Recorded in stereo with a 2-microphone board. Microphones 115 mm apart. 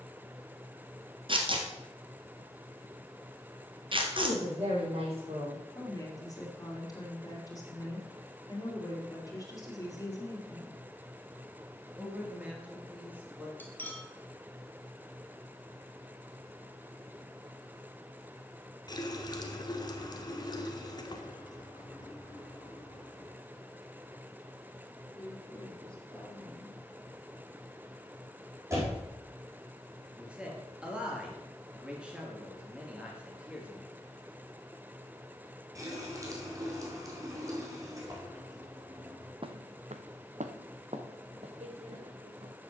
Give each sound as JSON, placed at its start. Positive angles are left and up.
{"t": 1.3, "sound": "tearing paper", "side_deg": -50, "distance_m": 1.5}
{"t": 4.1, "sound": "a woman speaking", "side_deg": -60, "distance_m": 4.0}
{"t": 5.8, "sound": "a woman speaking", "side_deg": 30, "distance_m": 3.0}
{"t": 12.0, "sound": "a woman speaking", "side_deg": -15, "distance_m": 2.5}
{"t": 13.6, "sound": "cutlery clinking", "side_deg": 15, "distance_m": 1.4}
{"t": 18.9, "sound": "a running tap", "side_deg": 35, "distance_m": 1.1}
{"t": 25.1, "sound": "a woman speaking", "side_deg": 10, "distance_m": 4.0}
{"t": 28.7, "sound": "a door slam", "side_deg": -25, "distance_m": 5.0}
{"t": 30.2, "sound": "a man speaking", "side_deg": -10, "distance_m": 2.5}
{"t": 35.8, "sound": "a running tap", "side_deg": -30, "distance_m": 2.5}
{"t": 39.4, "sound": "footsteps", "side_deg": -50, "distance_m": 0.8}